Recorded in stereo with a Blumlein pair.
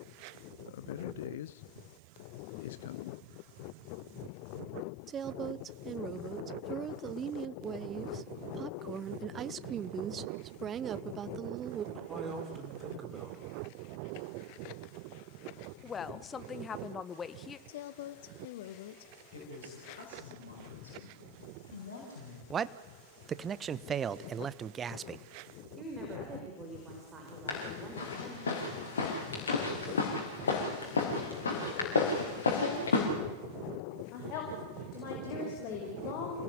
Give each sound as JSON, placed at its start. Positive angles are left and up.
{"t": 0.7, "sound": "a man speaking", "azimuth_deg": 55, "distance_m": 0.7}
{"t": 5.1, "sound": "a woman speaking", "azimuth_deg": -25, "distance_m": 0.8}
{"t": 11.9, "sound": "a man speaking", "azimuth_deg": -15, "distance_m": 4.5}
{"t": 15.8, "sound": "a woman speaking", "azimuth_deg": 20, "distance_m": 1.3}
{"t": 17.7, "sound": "a woman speaking", "azimuth_deg": 55, "distance_m": 1.4}
{"t": 19.3, "sound": "a woman speaking", "azimuth_deg": 65, "distance_m": 6.5}
{"t": 22.5, "sound": "a man speaking", "azimuth_deg": -20, "distance_m": 0.9}
{"t": 25.8, "sound": "a woman speaking", "azimuth_deg": -15, "distance_m": 6.0}
{"t": 27.5, "sound": "footsteps", "azimuth_deg": 65, "distance_m": 6.0}
{"t": 34.1, "sound": "a woman speaking", "azimuth_deg": 40, "distance_m": 5.0}